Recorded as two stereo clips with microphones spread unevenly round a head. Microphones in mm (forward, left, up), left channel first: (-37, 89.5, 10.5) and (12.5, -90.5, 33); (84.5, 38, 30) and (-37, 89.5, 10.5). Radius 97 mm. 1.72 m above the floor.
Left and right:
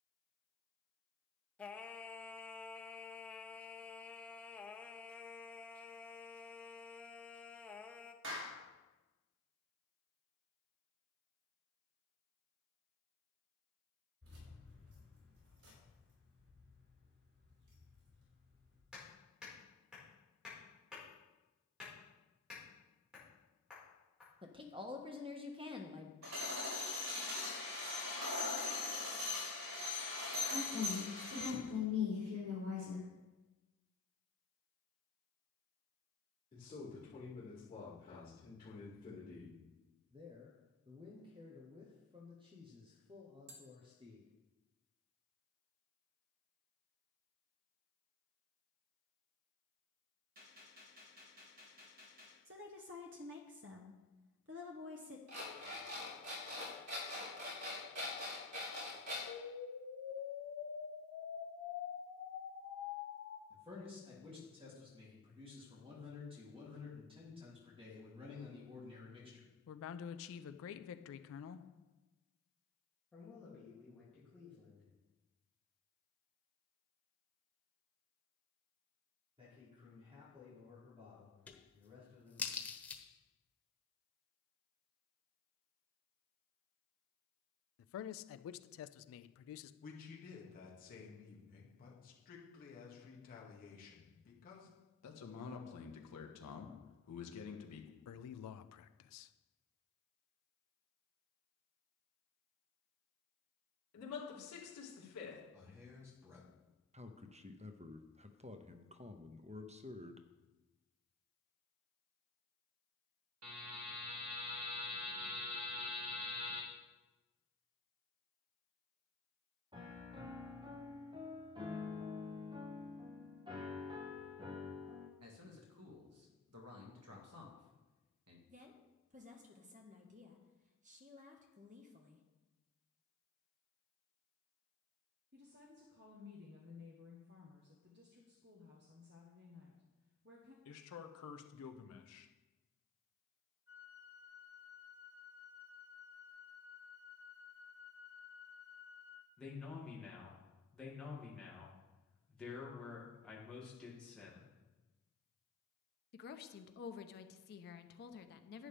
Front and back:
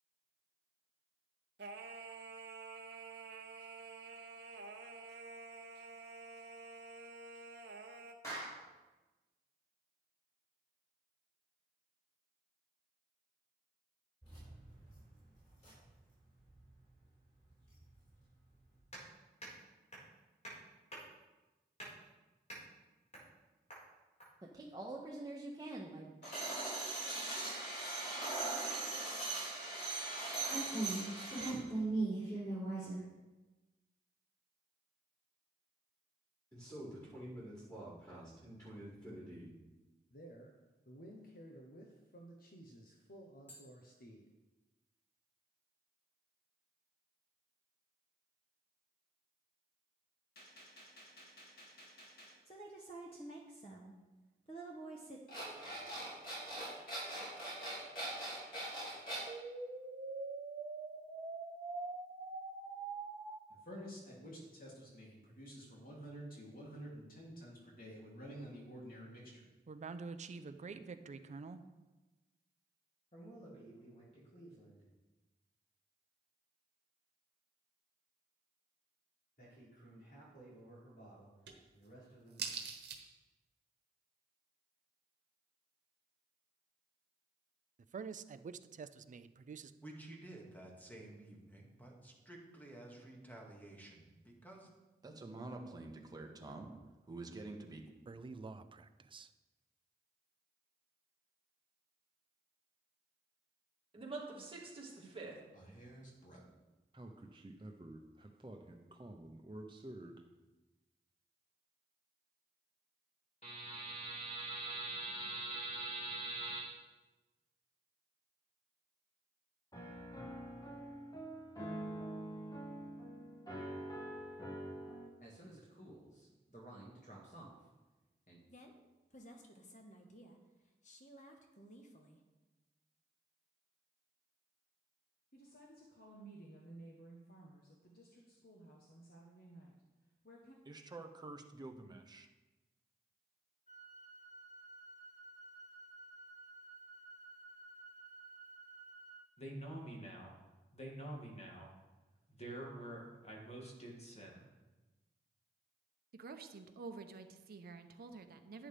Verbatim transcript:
But take all the prisoners you can. Like... That's fine. Don't blame me if you're no wiser. And so the twenty minutes law passed into an infinity. There, the wind carried a whiff from the cheeses full onto our steed. So they decided to make some. The little boy said, The furnace at which the test was made produces from one hundred to one hundred ten tons per day when running on the ordinary mixture. We're bound to achieve a great victory, Colonel. From Willoughby, we went to Cleveland. Becky crooned happily over her bottle, and the rest of them... The furnace at which the test was made produces... Which he did that same evening, but strictly as retaliation, because... That's a monoplane, declared Tom, who was getting to be early law practice. In the month of Sixtus the Fifth, a hair's breadth. How could she ever have thought him common or absurd? As soon as it cools, the rind drops off. And then, possessed with a sudden idea, she laughed gleefully. He decided to call a meeting of the neighboring farmers at the district schoolhouse on Saturday night, where Ken Ishtar cursed Gilgamesh. They know me now. They know me now. There where I most did sin. The Grosh seemed overjoyed to see her and told her that never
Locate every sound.
1.6 s singing: 170° right, 0.6 m
8.2 s a clap: 95° right, 1.9 m
14.2 s keys jangling: 85° right, 4.5 m
18.9 s hammering: 10° left, 5 m
24.4 s a woman speaking: 130° right, 1.0 m
26.2 s hammering: 65° right, 6 m
30.5 s a woman speaking: 80° right, 5 m
36.5 s a man speaking: 40° left, 5.5 m
40.1 s a man speaking: 5° right, 1.0 m
43.5 s tapping: 100° right, 1.1 m
50.4 s a gunshot: 25° right, 2.5 m
52.5 s a woman speaking: 75° right, 0.9 m
55.3 s an alarm clock: 70° right, 3.5 m
59.3 s an explosion: 110° left, 1.3 m
63.5 s a man speaking: 10° right, 3 m
69.7 s a woman speaking: 120° left, 0.7 m
73.1 s a man speaking: 20° left, 2.5 m
79.4 s a man speaking: 10° right, 6 m
81.5 s a crack: 170° right, 1.2 m
87.8 s a man speaking: 120° left, 0.5 m
89.8 s a man speaking: 55° left, 2 m
95.0 s a man speaking: 90° left, 1.5 m
98.0 s a man speaking: 100° left, 0.6 m
103.9 s a woman speaking: 105° left, 3 m
105.5 s a man speaking: 5° left, 3 m
106.9 s a man speaking: 135° right, 0.7 m
113.4 s a buzzer: 85° right, 2 m
119.7 s a piano: 45° right, 0.8 m
125.2 s a man speaking: 80° right, 1.9 m
128.5 s a woman speaking: 30° right, 1.0 m
135.3 s a woman speaking: 40° right, 1.1 m
140.7 s a man speaking: 95° left, 1.1 m
143.7 s a flute: straight ahead, 5.5 m
149.4 s a man speaking: 20° left, 2.5 m
156.1 s a woman speaking: 150° left, 0.8 m